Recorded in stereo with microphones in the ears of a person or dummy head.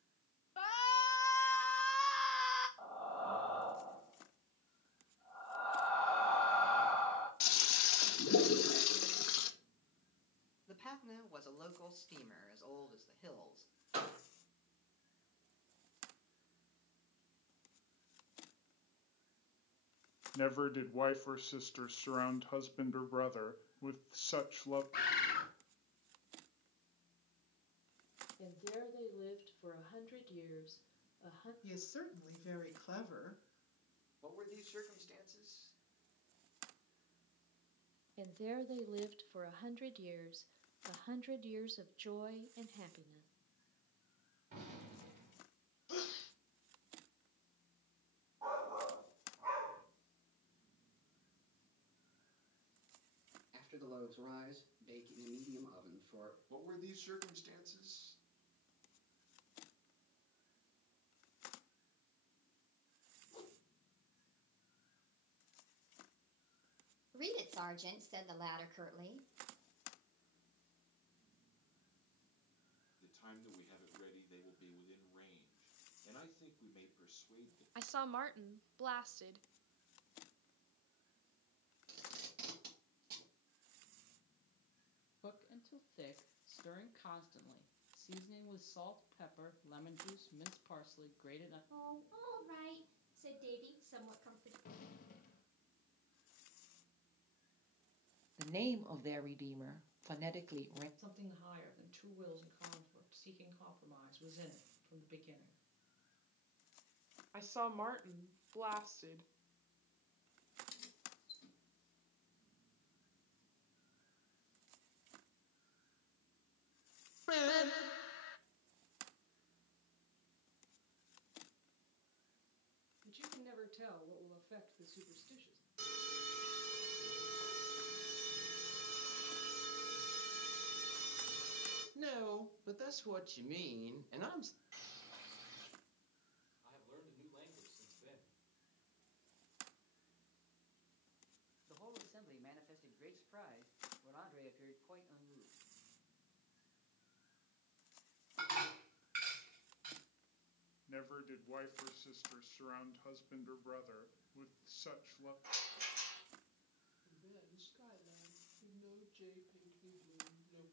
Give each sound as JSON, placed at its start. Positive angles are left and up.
{"t": 0.6, "sound": "a shout", "side_deg": 40, "distance_m": 0.6}
{"t": 2.8, "sound": "breathing", "side_deg": 5, "distance_m": 2.5}
{"t": 7.4, "sound": "a toilet flushing", "side_deg": 80, "distance_m": 1.0}
{"t": 10.7, "sound": "a man speaking", "side_deg": 5, "distance_m": 1.4}
{"t": 13.9, "sound": "a door slam", "side_deg": -35, "distance_m": 2.5}
{"t": 20.3, "sound": "a man speaking", "side_deg": 30, "distance_m": 0.6}
{"t": 24.9, "sound": "a bird", "side_deg": 50, "distance_m": 1.2}
{"t": 28.4, "sound": "a woman speaking", "side_deg": 50, "distance_m": 1.3}
{"t": 31.6, "sound": "a woman speaking", "side_deg": 65, "distance_m": 1.3}
{"t": 34.2, "sound": "a man speaking", "side_deg": -10, "distance_m": 2.5}
{"t": 38.2, "sound": "a woman speaking", "side_deg": -45, "distance_m": 0.7}
{"t": 44.5, "sound": "an explosion", "side_deg": -45, "distance_m": 4.0}
{"t": 45.9, "sound": "a sneeze", "side_deg": 70, "distance_m": 1.3}
{"t": 48.4, "sound": "a shout", "side_deg": -20, "distance_m": 3.5}
{"t": 53.5, "sound": "a man speaking", "side_deg": -25, "distance_m": 3.0}
{"t": 56.5, "sound": "a man speaking", "side_deg": -80, "distance_m": 2.0}
{"t": 63.3, "sound": "a whoosh", "side_deg": 30, "distance_m": 0.9}
{"t": 67.1, "sound": "a woman speaking", "side_deg": -25, "distance_m": 1.3}
{"t": 73.0, "sound": "a man speaking", "side_deg": 30, "distance_m": 2.0}
{"t": 77.8, "sound": "a woman speaking", "side_deg": -75, "distance_m": 0.6}
{"t": 81.9, "sound": "tape being pulled", "side_deg": -55, "distance_m": 2.0}
{"t": 85.2, "sound": "a woman speaking", "side_deg": 50, "distance_m": 0.7}
{"t": 91.7, "sound": "a woman speaking", "side_deg": -70, "distance_m": 1.8}
{"t": 94.6, "sound": "an explosion", "side_deg": 50, "distance_m": 1.0}
{"t": 98.4, "sound": "a woman speaking", "side_deg": -15, "distance_m": 0.8}
{"t": 101.0, "sound": "a woman speaking", "side_deg": -40, "distance_m": 3.0}
{"t": 107.3, "sound": "a woman speaking", "side_deg": -15, "distance_m": 0.9}
{"t": 110.7, "sound": "keys jangling", "side_deg": 55, "distance_m": 1.2}
{"t": 117.3, "sound": "singing", "side_deg": 75, "distance_m": 0.5}
{"t": 123.0, "sound": "a woman speaking", "side_deg": -60, "distance_m": 2.0}
{"t": 125.8, "sound": "an alarm", "side_deg": -50, "distance_m": 4.0}
{"t": 131.9, "sound": "a woman speaking", "side_deg": -80, "distance_m": 1.1}
{"t": 134.7, "sound": "a bird", "side_deg": -15, "distance_m": 3.5}
{"t": 136.6, "sound": "a man speaking", "side_deg": -50, "distance_m": 4.0}
{"t": 141.7, "sound": "a man speaking", "side_deg": -10, "distance_m": 1.5}
{"t": 148.4, "sound": "dishes clattering", "side_deg": -50, "distance_m": 4.0}
{"t": 150.9, "sound": "a man speaking", "side_deg": 50, "distance_m": 1.0}
{"t": 155.4, "sound": "a rattle", "side_deg": -40, "distance_m": 3.0}
{"t": 157.1, "sound": "a woman speaking", "side_deg": -30, "distance_m": 3.0}